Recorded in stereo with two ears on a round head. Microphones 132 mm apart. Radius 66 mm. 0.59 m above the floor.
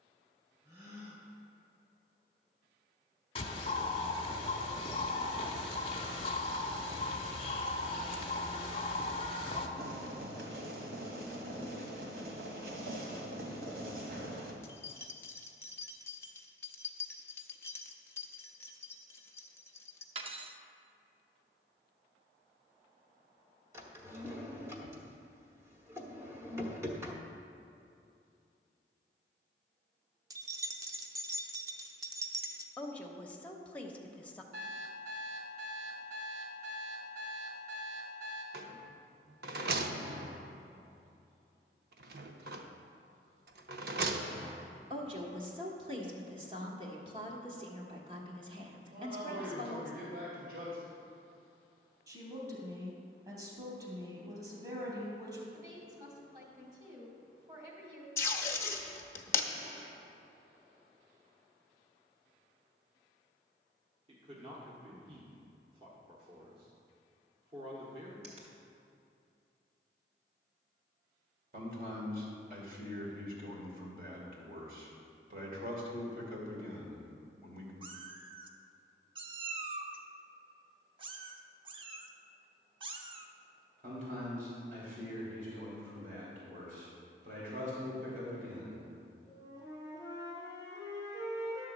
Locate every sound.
0.6 s a gasp: 25° right (ahead or behind), 2.5 m
3.4 s a bird: 35° left (ahead or behind), 1.2 m
9.8 s boiling: 75° right (ahead or behind), 1.7 m
14.6 s keys jangling: 15° left (ahead or behind), 0.6 m
20.1 s cutlery clinking: 40° right (ahead or behind), 0.6 m
23.7 s a drawer: 15° right (ahead or behind), 0.9 m
30.3 s keys jangling: 25° right (ahead or behind), 0.7 m
32.8 s a woman speaking: 10° left (ahead or behind), 0.9 m
34.5 s an alarm clock: 65° right (ahead or behind), 1.5 m
38.5 s a rattle: 70° right (ahead or behind), 0.7 m
44.9 s a woman speaking: 35° right (ahead or behind), 1.5 m
48.9 s a man speaking: 70° right (ahead or behind), 2.5 m
52.1 s a woman speaking: 30° right (ahead or behind), 3 m
55.5 s a woman speaking: 25° right (ahead or behind), 2.0 m
58.2 s tape being pulled: 15° left (ahead or behind), 0.8 m
64.1 s a man speaking: 40° right (ahead or behind), 1.5 m
68.2 s a finger snap: 45° right (ahead or behind), 2.5 m
71.5 s a man speaking: 65° right (ahead or behind), 2.5 m
77.8 s a cat meowing: 35° right (ahead or behind), 0.7 m
83.8 s a man speaking: 60° right (ahead or behind), 3 m
89.3 s a flute: 25° right (ahead or behind), 2.5 m